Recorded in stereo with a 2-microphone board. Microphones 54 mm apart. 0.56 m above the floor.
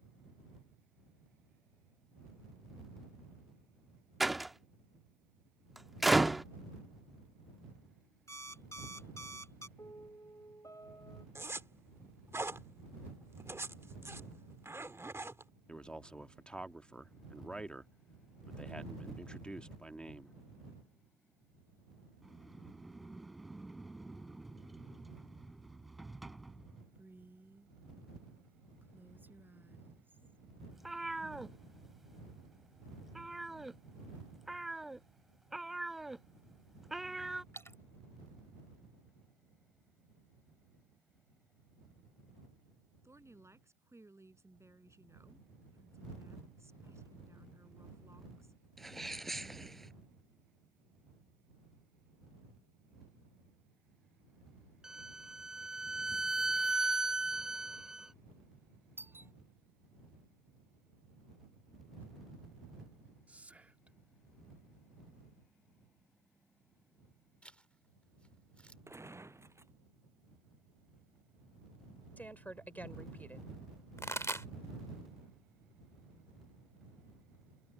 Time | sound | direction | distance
4.2 | a door slam | centre (ahead or behind) | ?
8.3 | an alarm clock | 65° left (ahead or behind) | ?
9.8 | a piano | 90° left | ?
11.3 | a zipper | 55° right (ahead or behind) | ?
15.7 | a man speaking | 15° left (ahead or behind) | ?
22.2 | a sliding door | centre (ahead or behind) | ?
26.9 | a woman speaking | 40° right (ahead or behind) | ?
30.7 | a cat meowing | 5° right (ahead or behind) | ?
37.5 | a splash | 55° left (ahead or behind) | ?
43.0 | a woman speaking | 60° right (ahead or behind) | ?
48.8 | a sneeze | 5° left (ahead or behind) | ?
54.8 | a violin | 15° right (ahead or behind) | ?
59.0 | a doorbell | 45° right (ahead or behind) | ?
63.3 | whispering | 25° right (ahead or behind) | ?
67.4 | a zipper | 20° left (ahead or behind) | ?
68.9 | a gunshot | 60° right (ahead or behind) | ?
72.2 | a woman speaking | 30° left (ahead or behind) | ?
74.0 | a pop | 60° left (ahead or behind) | ?